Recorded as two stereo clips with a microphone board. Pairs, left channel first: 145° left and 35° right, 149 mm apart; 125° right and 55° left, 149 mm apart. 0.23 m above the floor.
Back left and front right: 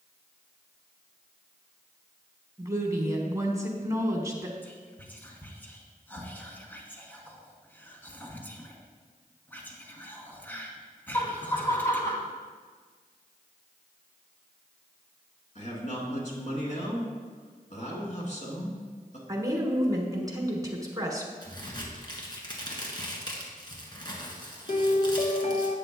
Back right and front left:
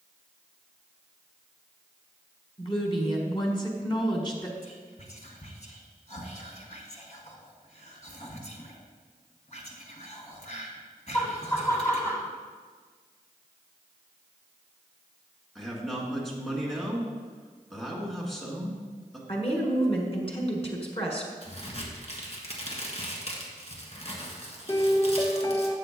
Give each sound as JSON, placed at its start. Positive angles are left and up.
{"t": 2.6, "sound": "a woman speaking", "azimuth_deg": -90, "distance_m": 1.3}
{"t": 4.6, "sound": "whispering", "azimuth_deg": -140, "distance_m": 1.7}
{"t": 11.1, "sound": "laughter", "azimuth_deg": -175, "distance_m": 1.3}
{"t": 15.6, "sound": "a man speaking", "azimuth_deg": 145, "distance_m": 2.0}
{"t": 19.3, "sound": "a woman speaking", "azimuth_deg": -95, "distance_m": 1.5}
{"t": 21.4, "sound": "a crack", "azimuth_deg": -160, "distance_m": 1.6}
{"t": 24.7, "sound": "a piano", "azimuth_deg": 175, "distance_m": 0.7}